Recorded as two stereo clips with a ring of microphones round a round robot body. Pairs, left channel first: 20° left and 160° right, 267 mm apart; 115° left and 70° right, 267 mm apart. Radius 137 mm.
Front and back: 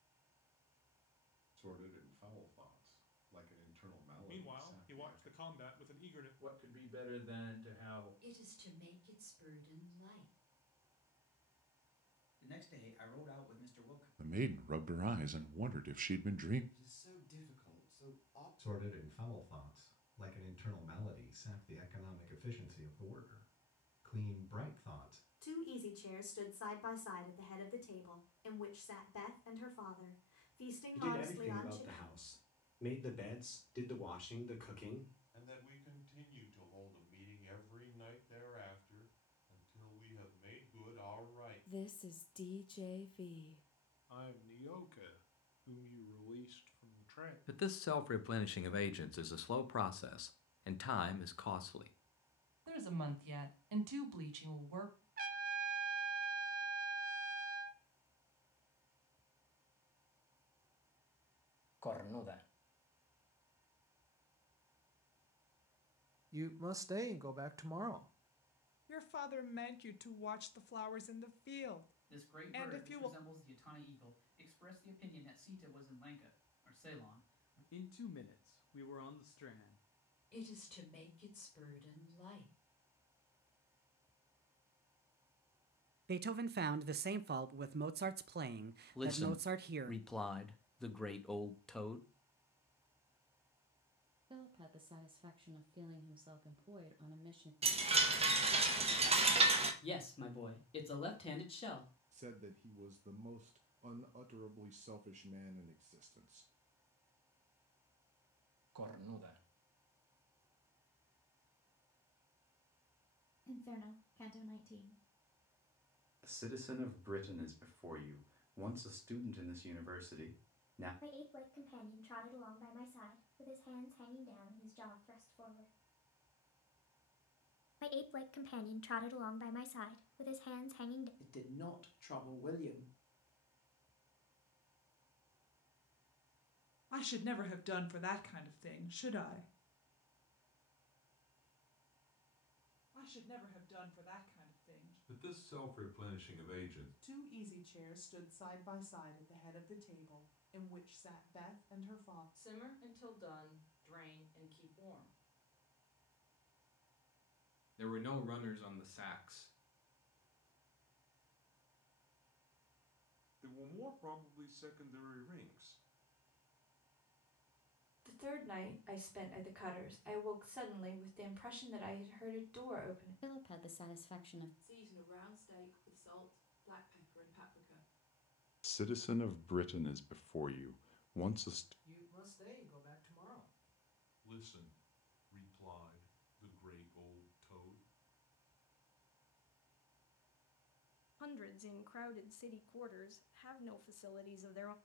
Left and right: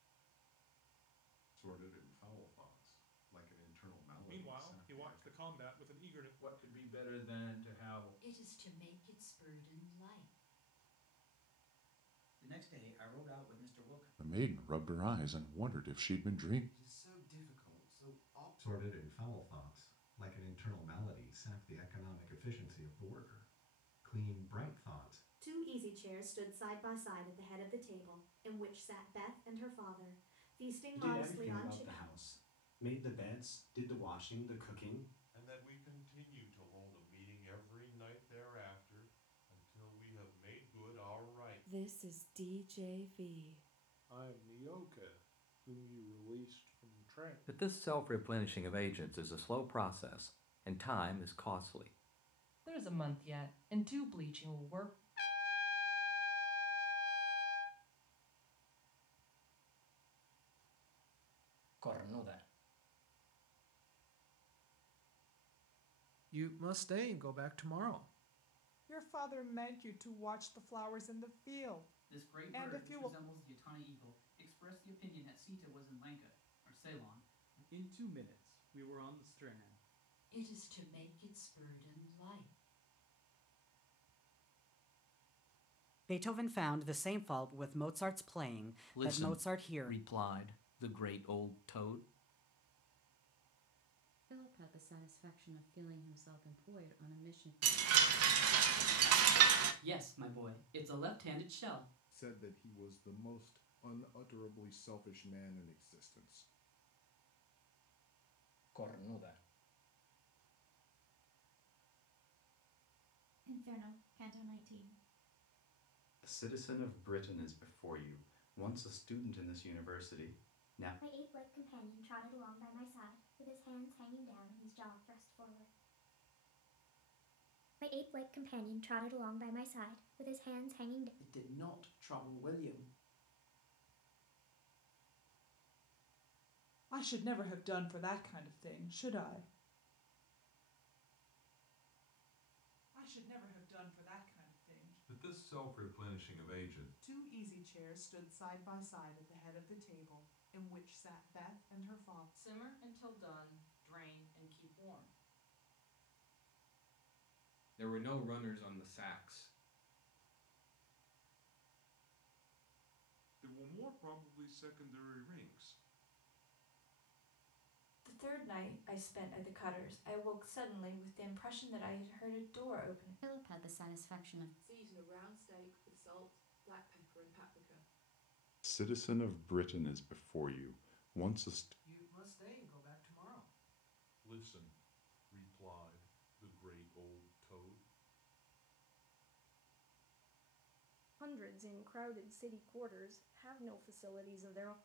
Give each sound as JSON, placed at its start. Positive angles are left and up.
{"t": 1.6, "sound": "a man speaking", "azimuth_deg": 135, "distance_m": 2.0}
{"t": 4.3, "sound": "a man speaking", "azimuth_deg": -25, "distance_m": 1.2}
{"t": 6.4, "sound": "a man speaking", "azimuth_deg": 125, "distance_m": 2.5}
{"t": 8.2, "sound": "a woman speaking", "azimuth_deg": 145, "distance_m": 3.0}
{"t": 12.4, "sound": "a man speaking", "azimuth_deg": -25, "distance_m": 3.0}
{"t": 14.2, "sound": "a man speaking", "azimuth_deg": -130, "distance_m": 0.6}
{"t": 16.7, "sound": "a man speaking", "azimuth_deg": 85, "distance_m": 2.5}
{"t": 18.6, "sound": "a man speaking", "azimuth_deg": 95, "distance_m": 3.5}
{"t": 25.4, "sound": "a woman speaking", "azimuth_deg": -15, "distance_m": 3.0}
{"t": 30.9, "sound": "a man speaking", "azimuth_deg": 100, "distance_m": 3.5}
{"t": 35.3, "sound": "a man speaking", "azimuth_deg": 95, "distance_m": 3.5}
{"t": 41.7, "sound": "a woman speaking", "azimuth_deg": -30, "distance_m": 0.6}
{"t": 44.1, "sound": "a man speaking", "azimuth_deg": 10, "distance_m": 1.3}
{"t": 47.5, "sound": "a man speaking", "azimuth_deg": 30, "distance_m": 0.8}
{"t": 52.7, "sound": "a woman speaking", "azimuth_deg": -155, "distance_m": 1.3}
{"t": 55.2, "sound": "a trumpet", "azimuth_deg": 155, "distance_m": 0.5}
{"t": 61.8, "sound": "a man speaking", "azimuth_deg": -60, "distance_m": 1.0}
{"t": 66.3, "sound": "a man speaking", "azimuth_deg": -85, "distance_m": 0.6}
{"t": 68.9, "sound": "a woman speaking", "azimuth_deg": 40, "distance_m": 0.7}
{"t": 72.1, "sound": "a man speaking", "azimuth_deg": 105, "distance_m": 3.5}
{"t": 77.7, "sound": "a man speaking", "azimuth_deg": -15, "distance_m": 0.8}
{"t": 80.3, "sound": "a woman speaking", "azimuth_deg": 100, "distance_m": 3.5}
{"t": 86.1, "sound": "a man speaking", "azimuth_deg": -155, "distance_m": 0.5}
{"t": 89.0, "sound": "a man speaking", "azimuth_deg": 110, "distance_m": 0.8}
{"t": 94.3, "sound": "a woman speaking", "azimuth_deg": -95, "distance_m": 1.0}
{"t": 97.6, "sound": "a chime", "azimuth_deg": -90, "distance_m": 0.9}
{"t": 99.8, "sound": "a man speaking", "azimuth_deg": -45, "distance_m": 1.5}
{"t": 102.1, "sound": "a man speaking", "azimuth_deg": 150, "distance_m": 0.6}
{"t": 108.8, "sound": "a man speaking", "azimuth_deg": 170, "distance_m": 0.8}
{"t": 113.5, "sound": "a woman speaking", "azimuth_deg": -55, "distance_m": 1.4}
{"t": 116.2, "sound": "a man speaking", "azimuth_deg": 120, "distance_m": 2.0}
{"t": 121.0, "sound": "a woman speaking", "azimuth_deg": 100, "distance_m": 1.8}
{"t": 127.8, "sound": "a woman speaking", "azimuth_deg": -10, "distance_m": 0.9}
{"t": 131.2, "sound": "a woman speaking", "azimuth_deg": 80, "distance_m": 1.8}
{"t": 136.9, "sound": "a woman speaking", "azimuth_deg": 45, "distance_m": 1.2}
{"t": 142.9, "sound": "a woman speaking", "azimuth_deg": -55, "distance_m": 2.0}
{"t": 145.1, "sound": "a man speaking", "azimuth_deg": 95, "distance_m": 3.5}
{"t": 147.0, "sound": "a woman speaking", "azimuth_deg": 95, "distance_m": 1.9}
{"t": 152.3, "sound": "a woman speaking", "azimuth_deg": 100, "distance_m": 3.5}
{"t": 157.8, "sound": "a man speaking", "azimuth_deg": 60, "distance_m": 1.6}
{"t": 163.4, "sound": "a man speaking", "azimuth_deg": -80, "distance_m": 1.6}
{"t": 168.1, "sound": "a woman speaking", "azimuth_deg": 115, "distance_m": 3.0}
{"t": 173.2, "sound": "a woman speaking", "azimuth_deg": -45, "distance_m": 1.0}
{"t": 174.6, "sound": "a woman speaking", "azimuth_deg": -15, "distance_m": 3.0}
{"t": 178.6, "sound": "a man speaking", "azimuth_deg": 70, "distance_m": 0.6}
{"t": 181.8, "sound": "a man speaking", "azimuth_deg": 95, "distance_m": 3.5}
{"t": 184.2, "sound": "a man speaking", "azimuth_deg": 30, "distance_m": 2.0}
{"t": 191.2, "sound": "a woman speaking", "azimuth_deg": 10, "distance_m": 0.9}